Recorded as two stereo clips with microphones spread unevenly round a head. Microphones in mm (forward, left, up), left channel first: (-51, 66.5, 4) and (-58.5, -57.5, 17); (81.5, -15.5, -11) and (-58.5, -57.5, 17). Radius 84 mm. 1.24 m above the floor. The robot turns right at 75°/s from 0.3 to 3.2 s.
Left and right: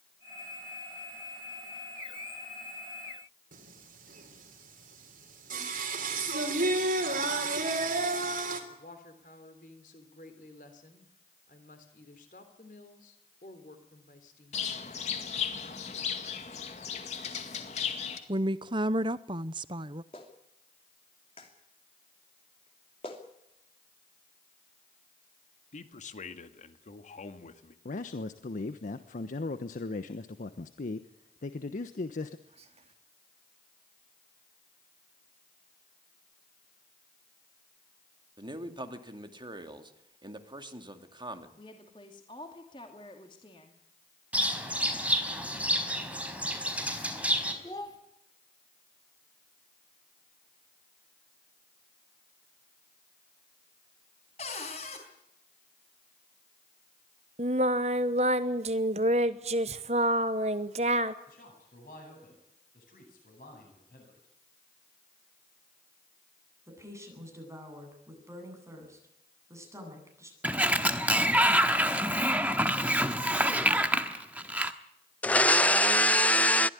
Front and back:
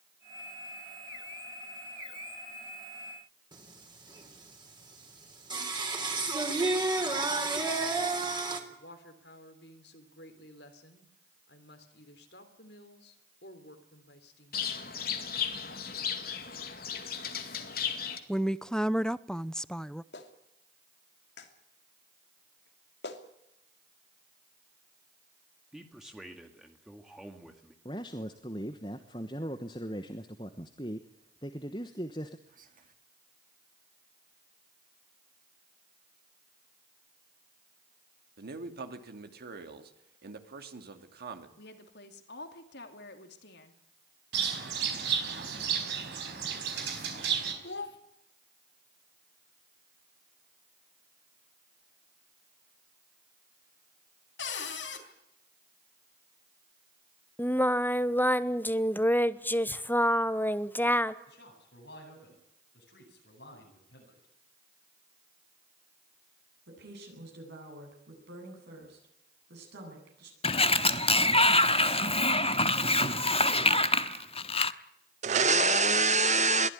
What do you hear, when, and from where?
3.5 s singing: 105° right, 3.5 m
8.7 s a woman speaking: 45° left, 3.5 m
14.5 s a bird: 40° left, 2 m
18.3 s a woman speaking: 55° right, 0.6 m
20.1 s a clap: 25° left, 2.5 m
25.7 s a man speaking: 110° left, 2 m
27.9 s a man speaking: 75° left, 1.1 m
32.5 s whispering: 130° right, 3 m
38.4 s a man speaking: 150° right, 2.5 m
41.6 s a woman speaking: 20° left, 2.5 m
44.3 s a bird: 175° right, 5 m
47.6 s a child speaking: 15° left, 2.5 m
54.4 s a cupboard door: 30° left, 3.5 m
57.4 s singing: 55° right, 0.8 m
61.3 s a man speaking: 45° left, 10 m
66.7 s a woman speaking: 160° right, 9.5 m
70.4 s a sliding door: 25° right, 0.8 m
75.2 s a blender: 165° left, 0.5 m